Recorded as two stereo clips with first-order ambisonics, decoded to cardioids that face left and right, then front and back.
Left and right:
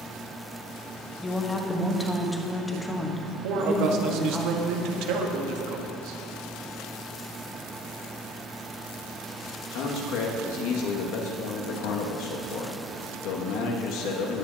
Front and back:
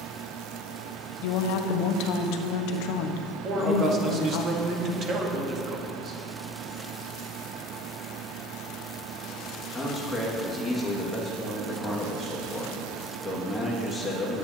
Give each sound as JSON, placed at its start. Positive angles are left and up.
{"t": 1.2, "sound": "a woman speaking", "azimuth_deg": 5, "distance_m": 1.2}
{"t": 3.4, "sound": "a man speaking", "azimuth_deg": -120, "distance_m": 1.5}
{"t": 9.7, "sound": "a man speaking", "azimuth_deg": 85, "distance_m": 2.0}